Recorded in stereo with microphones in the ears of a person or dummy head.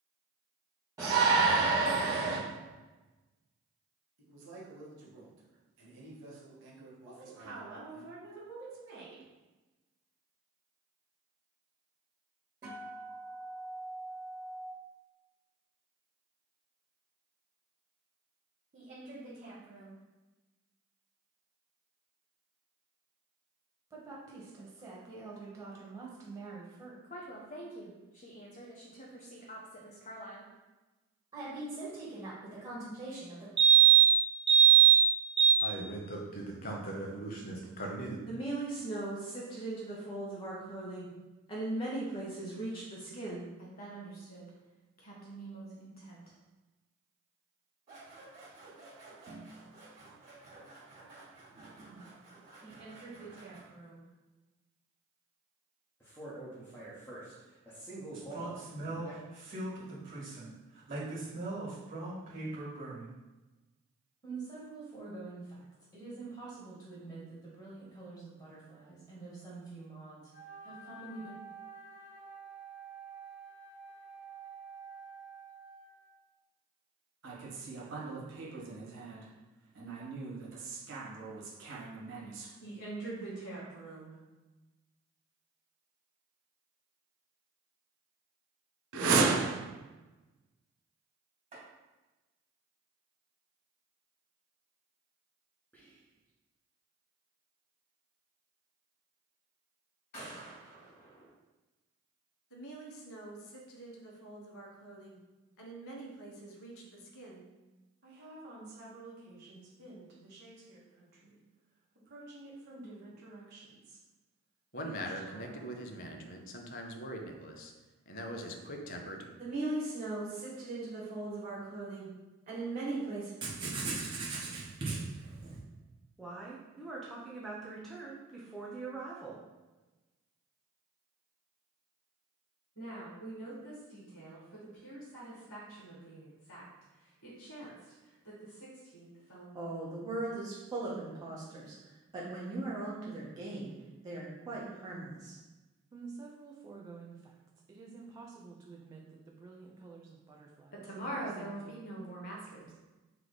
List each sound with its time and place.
1.0 s a shout: 15° right (ahead or behind), 0.9 m; by 2.4 s 55° right (ahead or behind), 1.5 m
4.2 s a man speaking: 65° right (ahead or behind), 1.3 m
7.0 s a woman speaking: 70° right (ahead or behind), 1.4 m
12.6 s a guitar: 20° right (ahead or behind), 1.5 m
18.7 s a woman speaking: 40° right (ahead or behind), 1.0 m
23.9 s a woman speaking: 15° right (ahead or behind), 1.3 m
27.0 s a woman speaking: 35° left (ahead or behind), 0.5 m
31.3 s a woman speaking: 25° right (ahead or behind), 1.6 m
33.6 s a fire alarm: 25° right (ahead or behind), 0.7 m
35.6 s a man speaking: 45° left (ahead or behind), 0.7 m
38.3 s a woman speaking: 30° left (ahead or behind), 0.7 m
43.6 s a woman speaking: 45° left (ahead or behind), 0.7 m
47.9 s scissors: 40° right (ahead or behind), 2 m
52.6 s a woman speaking: 40° right (ahead or behind), 2.0 m
56.0 s a man speaking: 10° left (ahead or behind), 1.0 m
58.1 s a man speaking: 40° right (ahead or behind), 2.0 m
64.2 s a woman speaking: 20° left (ahead or behind), 1.4 m
70.3 s a flute: 45° left (ahead or behind), 1.2 m
77.2 s a man speaking: 70° right (ahead or behind), 1.6 m
82.6 s a woman speaking: 60° left (ahead or behind), 1.0 m
88.9 s a whoosh: 65° right (ahead or behind), 0.6 m
91.5 s chopping: 35° right (ahead or behind), 2 m
95.7 s whispering: 10° left (ahead or behind), 1.0 m
100.1 s a gunshot: 50° left (ahead or behind), 1.5 m
102.5 s a woman speaking: 75° left (ahead or behind), 0.9 m
108.0 s a woman speaking: 55° right (ahead or behind), 1.4 m
114.7 s a man speaking: 50° left (ahead or behind), 0.5 m
119.4 s a woman speaking: 45° right (ahead or behind), 1.9 m
123.4 s writing: 30° right (ahead or behind), 1.0 m
126.2 s a woman speaking: 5° left (ahead or behind), 0.7 m
132.8 s a woman speaking: 65° left (ahead or behind), 1.3 m
139.6 s a woman speaking: 25° right (ahead or behind), 1.2 m
145.9 s a woman speaking: 20° right (ahead or behind), 0.7 m
150.7 s a woman speaking: 50° left (ahead or behind), 0.7 m